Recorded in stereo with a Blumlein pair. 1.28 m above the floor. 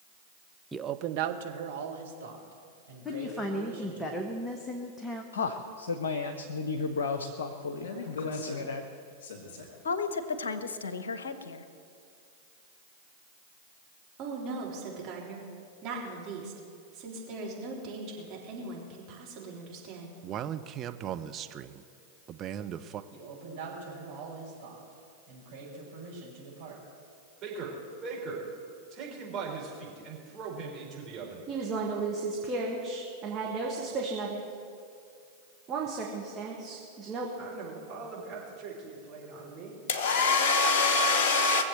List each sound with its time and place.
0.7 s a man speaking: 5° right, 0.6 m; by 4.0 s 75° right, 5.5 m
3.0 s a woman speaking: 10° left, 1.2 m
5.3 s a man speaking: 65° left, 0.8 m
7.8 s a man speaking: 55° left, 2.5 m
9.8 s a woman speaking: 65° left, 1.0 m
14.2 s a woman speaking: 35° right, 3.5 m
20.2 s a man speaking: 30° right, 0.7 m
23.1 s a man speaking: 55° right, 6 m
27.4 s a man speaking: 30° right, 4.5 m
31.5 s a woman speaking: 30° right, 1.9 m
37.4 s a man speaking: 35° right, 5 m
39.9 s a hair dryer: 50° left, 1.1 m